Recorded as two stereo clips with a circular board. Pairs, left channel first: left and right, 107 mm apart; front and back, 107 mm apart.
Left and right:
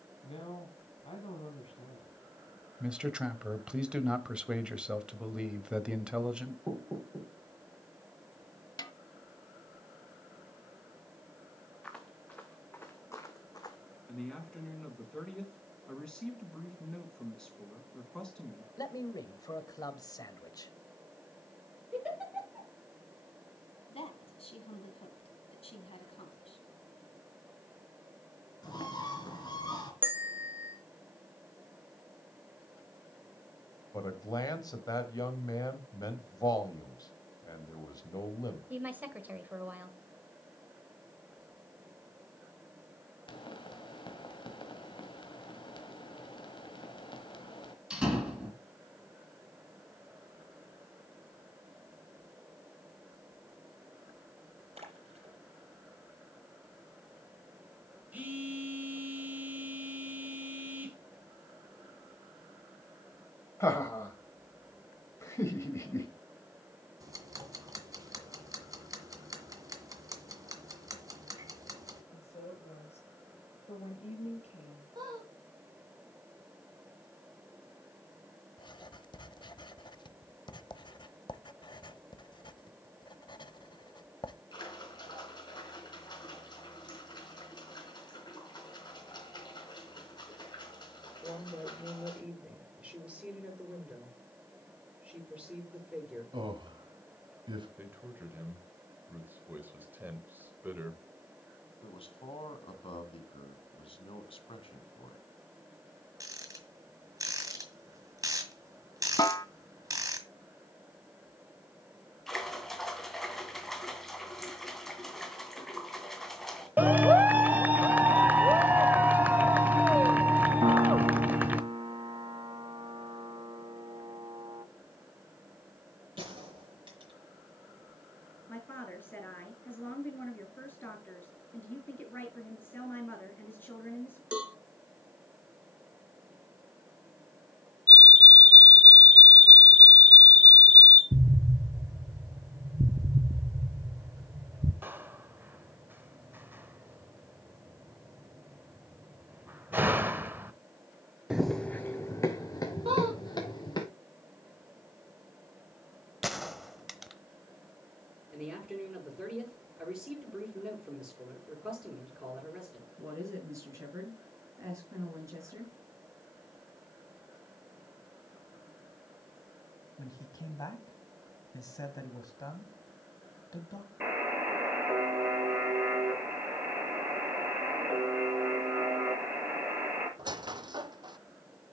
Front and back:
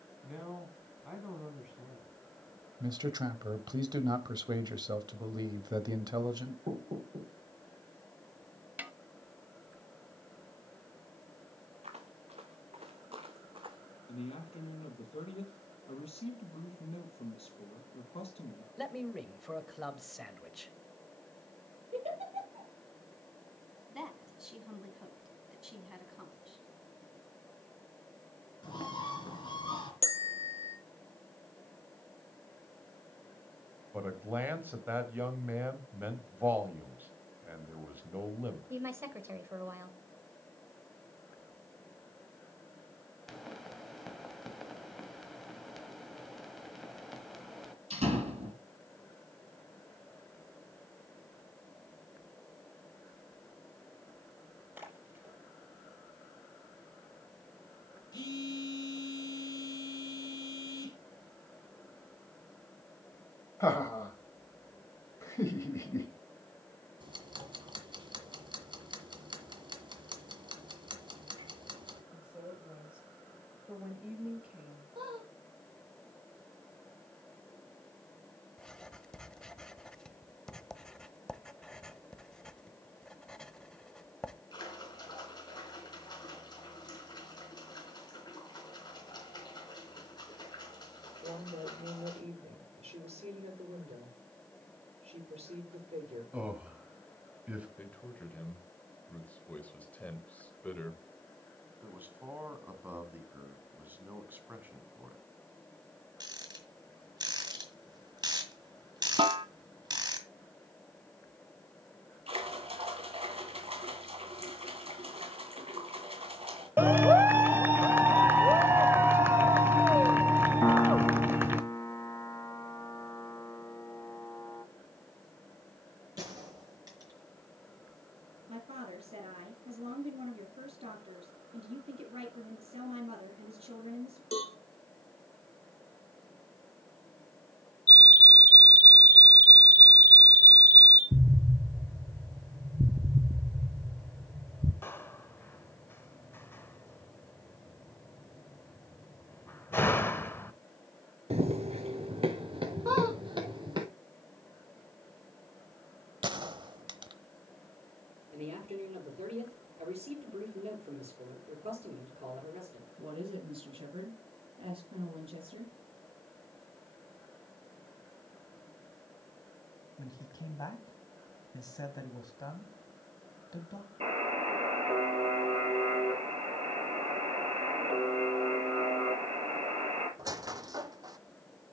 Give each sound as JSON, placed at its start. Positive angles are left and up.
{"t": 0.2, "sound": "a man speaking", "azimuth_deg": 95, "distance_m": 2.5}
{"t": 2.8, "sound": "a man speaking", "azimuth_deg": -165, "distance_m": 1.3}
{"t": 6.7, "sound": "knocking", "azimuth_deg": -170, "distance_m": 6.0}
{"t": 8.8, "sound": "a snare drum", "azimuth_deg": 115, "distance_m": 0.9}
{"t": 11.8, "sound": "footsteps", "azimuth_deg": 170, "distance_m": 2.5}
{"t": 14.1, "sound": "a man speaking", "azimuth_deg": 10, "distance_m": 3.5}
{"t": 18.8, "sound": "a man speaking", "azimuth_deg": 90, "distance_m": 1.1}
{"t": 21.9, "sound": "a giggle", "azimuth_deg": -170, "distance_m": 6.0}
{"t": 23.9, "sound": "a woman speaking", "azimuth_deg": 95, "distance_m": 2.5}
{"t": 28.6, "sound": "a bird", "azimuth_deg": 45, "distance_m": 2.5}
{"t": 30.0, "sound": "a bell", "azimuth_deg": -20, "distance_m": 1.6}
{"t": 33.9, "sound": "a man speaking", "azimuth_deg": 120, "distance_m": 1.7}
{"t": 38.7, "sound": "a woman speaking", "azimuth_deg": -145, "distance_m": 1.0}
{"t": 43.3, "sound": "a pop", "azimuth_deg": 90, "distance_m": 2.0}
{"t": 47.9, "sound": "a door slam", "azimuth_deg": -170, "distance_m": 7.5}
{"t": 54.8, "sound": "a splash", "azimuth_deg": -110, "distance_m": 6.0}
{"t": 58.1, "sound": "a phone buzzing", "azimuth_deg": -25, "distance_m": 1.9}
{"t": 63.6, "sound": "laughter", "azimuth_deg": 45, "distance_m": 1.3}
{"t": 67.0, "sound": "ticking", "azimuth_deg": -140, "distance_m": 1.8}
{"t": 72.1, "sound": "a woman speaking", "azimuth_deg": 100, "distance_m": 5.0}
{"t": 75.0, "sound": "a squeak", "azimuth_deg": -140, "distance_m": 4.5}
{"t": 78.6, "sound": "writing", "azimuth_deg": 80, "distance_m": 0.6}
{"t": 84.5, "sound": "a splash", "azimuth_deg": 45, "distance_m": 3.5}
{"t": 91.2, "sound": "a woman speaking", "azimuth_deg": -170, "distance_m": 7.0}
{"t": 96.3, "sound": "a man speaking", "azimuth_deg": -105, "distance_m": 1.7}
{"t": 97.8, "sound": "a man speaking", "azimuth_deg": -50, "distance_m": 1.6}
{"t": 101.8, "sound": "a man speaking", "azimuth_deg": 110, "distance_m": 1.9}
{"t": 106.2, "sound": "a rattle", "azimuth_deg": -140, "distance_m": 2.0}
{"t": 109.2, "sound": "a snare drum", "azimuth_deg": 145, "distance_m": 0.6}
{"t": 112.3, "sound": "a splash", "azimuth_deg": 175, "distance_m": 2.5}
{"t": 116.8, "sound": "a clap", "azimuth_deg": -140, "distance_m": 0.8}
{"t": 120.6, "sound": "a piano", "azimuth_deg": -60, "distance_m": 0.9}
{"t": 126.2, "sound": "a gunshot", "azimuth_deg": -130, "distance_m": 5.5}
{"t": 128.5, "sound": "a woman speaking", "azimuth_deg": 160, "distance_m": 4.5}
{"t": 134.3, "sound": "a cowbell", "azimuth_deg": -10, "distance_m": 1.9}
{"t": 137.9, "sound": "a fire alarm", "azimuth_deg": 155, "distance_m": 2.5}
{"t": 141.1, "sound": "an explosion", "azimuth_deg": -125, "distance_m": 0.7}
{"t": 144.8, "sound": "a door slam", "azimuth_deg": -40, "distance_m": 0.6}
{"t": 151.3, "sound": "running footsteps", "azimuth_deg": -170, "distance_m": 0.9}
{"t": 152.8, "sound": "a squeak", "azimuth_deg": -120, "distance_m": 4.5}
{"t": 156.2, "sound": "a gunshot", "azimuth_deg": -175, "distance_m": 0.9}
{"t": 158.3, "sound": "a man speaking", "azimuth_deg": -170, "distance_m": 7.0}
{"t": 163.0, "sound": "a woman speaking", "azimuth_deg": -150, "distance_m": 5.0}
{"t": 170.0, "sound": "a man speaking", "azimuth_deg": 45, "distance_m": 1.9}
{"t": 174.0, "sound": "a buzzer", "azimuth_deg": -160, "distance_m": 6.5}
{"t": 180.2, "sound": "a squeak", "azimuth_deg": -130, "distance_m": 0.6}